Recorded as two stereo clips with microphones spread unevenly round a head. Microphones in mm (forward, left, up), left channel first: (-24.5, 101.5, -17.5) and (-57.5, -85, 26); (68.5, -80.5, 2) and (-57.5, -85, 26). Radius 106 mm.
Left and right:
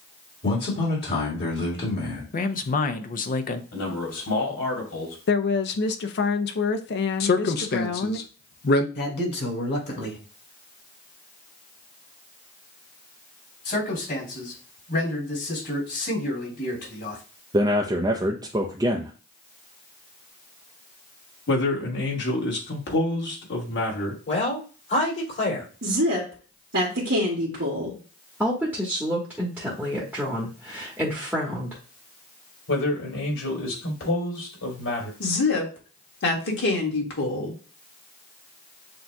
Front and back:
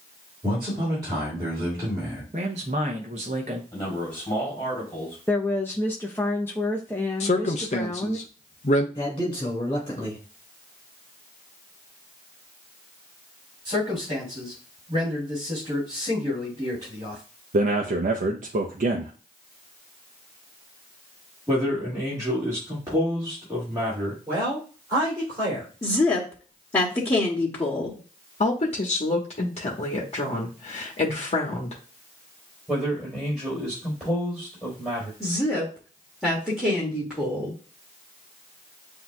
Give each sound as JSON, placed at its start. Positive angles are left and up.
{"t": 0.4, "sound": "a man speaking", "azimuth_deg": 105, "distance_m": 2.5}
{"t": 2.3, "sound": "a man speaking", "azimuth_deg": 120, "distance_m": 0.7}
{"t": 3.7, "sound": "a man speaking", "azimuth_deg": 80, "distance_m": 3.0}
{"t": 5.3, "sound": "a woman speaking", "azimuth_deg": 75, "distance_m": 0.6}
{"t": 7.2, "sound": "a man speaking", "azimuth_deg": 40, "distance_m": 0.6}
{"t": 8.9, "sound": "a man speaking", "azimuth_deg": 55, "distance_m": 1.9}
{"t": 13.7, "sound": "a man speaking", "azimuth_deg": 110, "distance_m": 4.0}
{"t": 17.5, "sound": "a man speaking", "azimuth_deg": -175, "distance_m": 0.6}
{"t": 21.5, "sound": "a man speaking", "azimuth_deg": 105, "distance_m": 2.0}
{"t": 24.3, "sound": "a man speaking", "azimuth_deg": 105, "distance_m": 3.0}
{"t": 25.8, "sound": "a woman speaking", "azimuth_deg": -65, "distance_m": 1.7}
{"t": 28.4, "sound": "a woman speaking", "azimuth_deg": -10, "distance_m": 1.2}
{"t": 32.7, "sound": "a man speaking", "azimuth_deg": 90, "distance_m": 4.0}
{"t": 35.2, "sound": "a woman speaking", "azimuth_deg": 90, "distance_m": 2.0}